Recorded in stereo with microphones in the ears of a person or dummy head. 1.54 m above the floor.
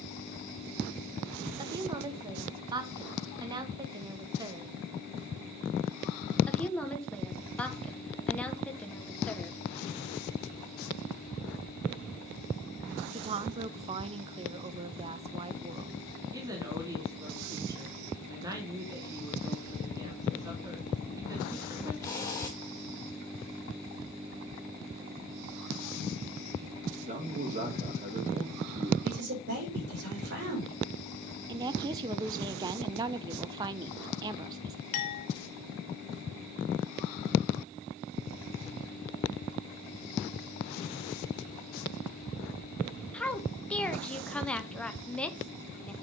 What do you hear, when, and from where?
1.6 s a woman speaking: 20° right (ahead or behind), 1.5 m
6.5 s a woman speaking: 10° left (ahead or behind), 2 m
13.1 s a woman speaking: 30° right (ahead or behind), 0.7 m
16.3 s a woman speaking: 20° right (ahead or behind), 2.5 m
22.0 s a hiss: 15° left (ahead or behind), 1.1 m
27.0 s a man speaking: 45° right (ahead or behind), 2.5 m
29.0 s a man speaking: 50° right (ahead or behind), 5.5 m
31.5 s a woman speaking: 20° right (ahead or behind), 0.7 m
34.9 s a clink: 35° left (ahead or behind), 0.6 m
43.1 s a woman speaking: 5° left (ahead or behind), 1.2 m